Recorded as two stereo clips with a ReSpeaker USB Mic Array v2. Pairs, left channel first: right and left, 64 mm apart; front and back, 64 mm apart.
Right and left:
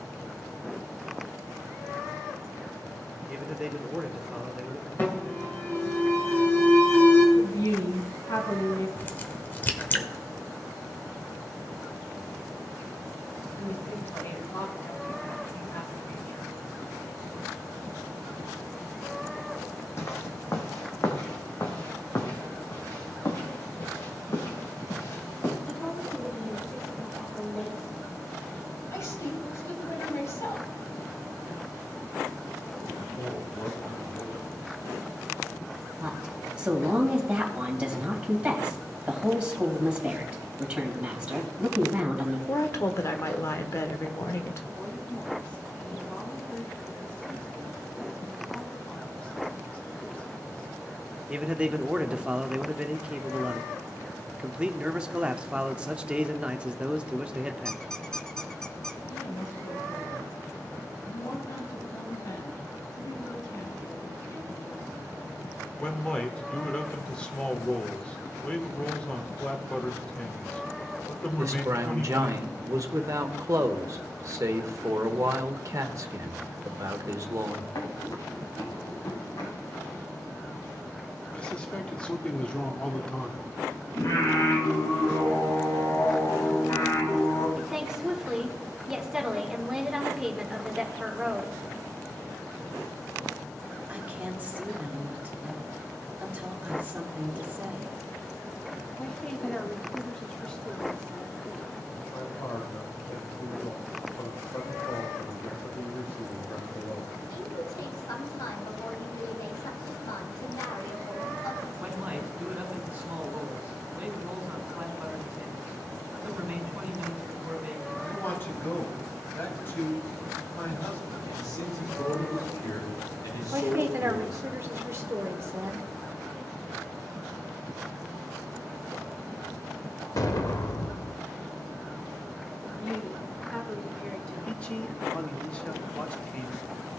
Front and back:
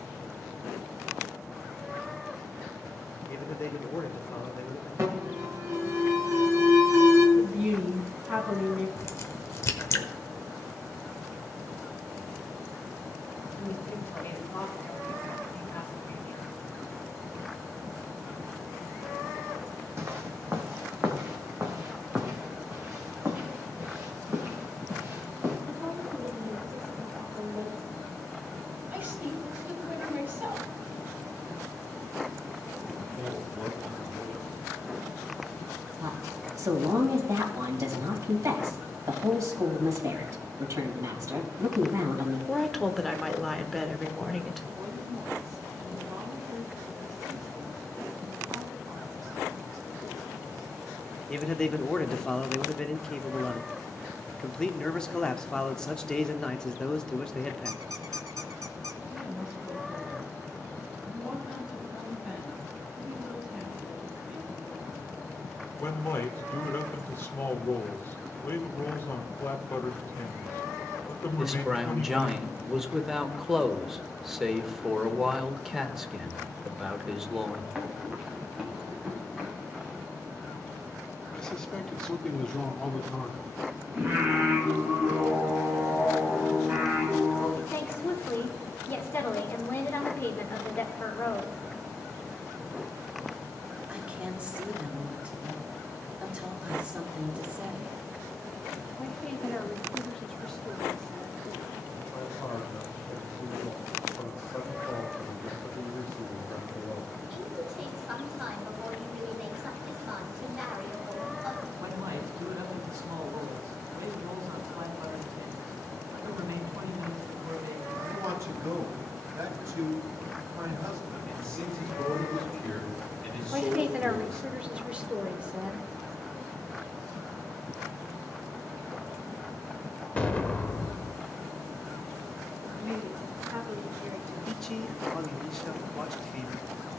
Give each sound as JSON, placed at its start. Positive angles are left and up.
{"t": 3.3, "sound": "a man speaking", "azimuth_deg": 15, "distance_m": 1.3}
{"t": 5.0, "sound": "an alarm", "azimuth_deg": -145, "distance_m": 2.0}
{"t": 7.3, "sound": "a woman speaking", "azimuth_deg": -105, "distance_m": 3.5}
{"t": 9.0, "sound": "a crack", "azimuth_deg": -30, "distance_m": 0.9}
{"t": 13.6, "sound": "a woman speaking", "azimuth_deg": -45, "distance_m": 2.5}
{"t": 20.0, "sound": "footsteps", "azimuth_deg": -135, "distance_m": 1.6}
{"t": 25.7, "sound": "a woman speaking", "azimuth_deg": -170, "distance_m": 1.9}
{"t": 28.9, "sound": "a woman speaking", "azimuth_deg": -125, "distance_m": 3.0}
{"t": 32.9, "sound": "a man speaking", "azimuth_deg": -105, "distance_m": 3.5}
{"t": 36.0, "sound": "a woman speaking", "azimuth_deg": 165, "distance_m": 2.5}
{"t": 42.5, "sound": "a woman speaking", "azimuth_deg": -90, "distance_m": 1.0}
{"t": 44.7, "sound": "a woman speaking", "azimuth_deg": -155, "distance_m": 3.0}
{"t": 51.3, "sound": "a man speaking", "azimuth_deg": 55, "distance_m": 0.7}
{"t": 57.6, "sound": "a squeak", "azimuth_deg": -170, "distance_m": 0.7}
{"t": 59.1, "sound": "a woman speaking", "azimuth_deg": -105, "distance_m": 3.0}
{"t": 65.8, "sound": "a man speaking", "azimuth_deg": -25, "distance_m": 1.4}
{"t": 71.4, "sound": "a man speaking", "azimuth_deg": 95, "distance_m": 1.1}
{"t": 77.8, "sound": "running footsteps", "azimuth_deg": -100, "distance_m": 3.5}
{"t": 81.3, "sound": "a man speaking", "azimuth_deg": -60, "distance_m": 1.1}
{"t": 84.0, "sound": "singing", "azimuth_deg": -120, "distance_m": 4.5}
{"t": 87.6, "sound": "a woman speaking", "azimuth_deg": 15, "distance_m": 1.6}
{"t": 93.9, "sound": "a woman speaking", "azimuth_deg": 130, "distance_m": 1.5}
{"t": 99.0, "sound": "a woman speaking", "azimuth_deg": -55, "distance_m": 0.8}
{"t": 102.0, "sound": "a man speaking", "azimuth_deg": -60, "distance_m": 1.6}
{"t": 107.3, "sound": "a woman speaking", "azimuth_deg": -100, "distance_m": 3.0}
{"t": 111.8, "sound": "a man speaking", "azimuth_deg": 150, "distance_m": 3.0}
{"t": 118.0, "sound": "a man speaking", "azimuth_deg": -145, "distance_m": 2.5}
{"t": 121.3, "sound": "a man speaking", "azimuth_deg": -80, "distance_m": 5.0}
{"t": 123.5, "sound": "a woman speaking", "azimuth_deg": 115, "distance_m": 1.1}
{"t": 130.2, "sound": "an explosion", "azimuth_deg": -65, "distance_m": 0.7}
{"t": 132.6, "sound": "a woman speaking", "azimuth_deg": -160, "distance_m": 1.1}
{"t": 134.5, "sound": "a man speaking", "azimuth_deg": -70, "distance_m": 0.8}